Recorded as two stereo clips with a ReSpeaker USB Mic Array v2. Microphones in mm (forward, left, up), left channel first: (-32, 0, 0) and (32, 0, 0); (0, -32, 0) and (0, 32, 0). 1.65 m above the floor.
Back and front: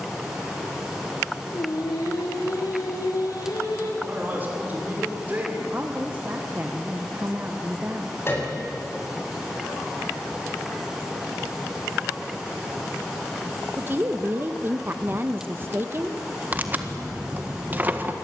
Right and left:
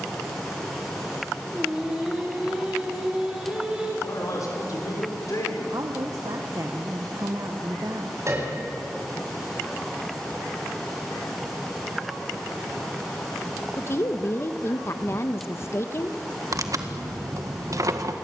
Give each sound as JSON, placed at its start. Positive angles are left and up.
{"t": 1.5, "sound": "singing", "azimuth_deg": 165, "distance_m": 4.5}
{"t": 4.0, "sound": "a man speaking", "azimuth_deg": -60, "distance_m": 6.5}
{"t": 5.7, "sound": "a woman speaking", "azimuth_deg": 60, "distance_m": 1.7}
{"t": 8.3, "sound": "a piano", "azimuth_deg": 130, "distance_m": 9.0}
{"t": 13.8, "sound": "a woman speaking", "azimuth_deg": -50, "distance_m": 1.3}
{"t": 16.5, "sound": "tearing paper", "azimuth_deg": 60, "distance_m": 1.7}